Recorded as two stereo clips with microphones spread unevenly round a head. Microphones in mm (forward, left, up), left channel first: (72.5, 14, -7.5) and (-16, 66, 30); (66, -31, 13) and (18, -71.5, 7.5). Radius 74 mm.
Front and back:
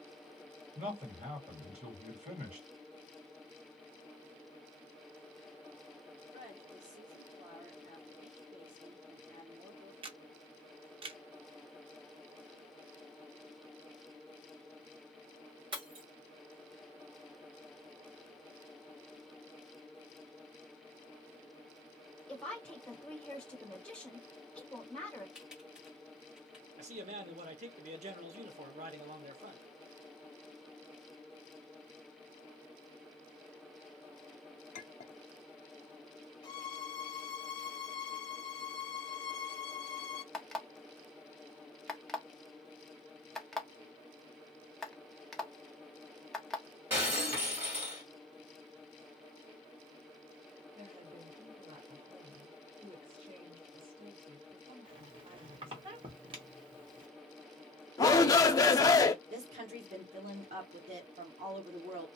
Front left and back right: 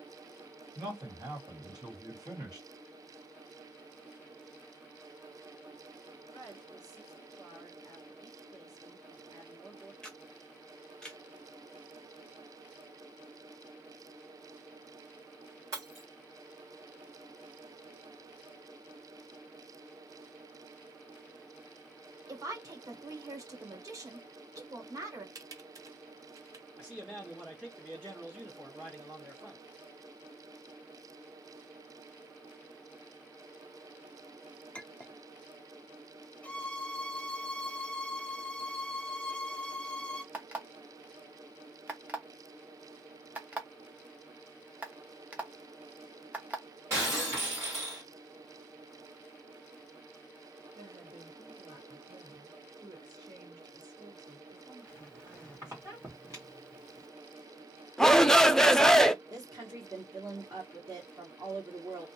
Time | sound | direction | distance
0.8 | a man speaking | 160° right | 1.7 m
6.3 | a woman speaking | 165° left | 1.1 m
10.0 | a camera shutter | 120° left | 0.5 m
15.7 | breaking glass | 170° left | 1.3 m
22.3 | a woman speaking | 115° right | 1.3 m
25.4 | typing on a keyboard | 120° right | 0.7 m
26.8 | a man speaking | 145° left | 1.0 m
34.7 | a clink | 25° right | 0.5 m
36.4 | a violin | 30° right | 0.8 m
40.3 | an alarm clock | 175° right | 0.5 m
46.9 | breaking glass | 175° left | 1.8 m
50.8 | a woman speaking | 160° right | 1.5 m
54.9 | a squeak | 155° left | 1.0 m
58.0 | a shout | 45° right | 0.6 m
59.3 | a woman speaking | 160° left | 1.1 m